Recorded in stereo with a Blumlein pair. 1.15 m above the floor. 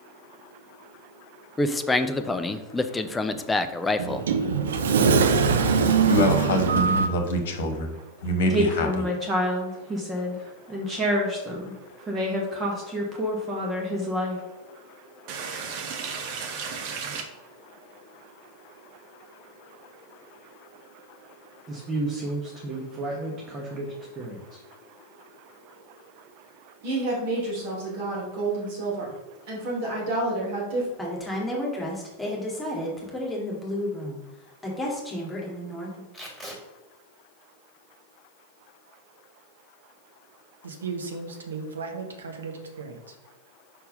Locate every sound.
1.6 s a man speaking: 10° left, 0.6 m
4.0 s a sliding door: 65° right, 0.6 m
6.1 s a man speaking: 60° left, 1.2 m
8.5 s a woman speaking: 15° right, 1.3 m
15.3 s a running tap: 45° right, 1.0 m
21.7 s a man speaking: 25° right, 1.2 m
26.8 s a woman speaking: 50° right, 3 m
31.0 s a woman speaking: 5° left, 2 m
36.1 s tape being pulled: 10° right, 3 m
40.6 s a man speaking: 70° right, 1.2 m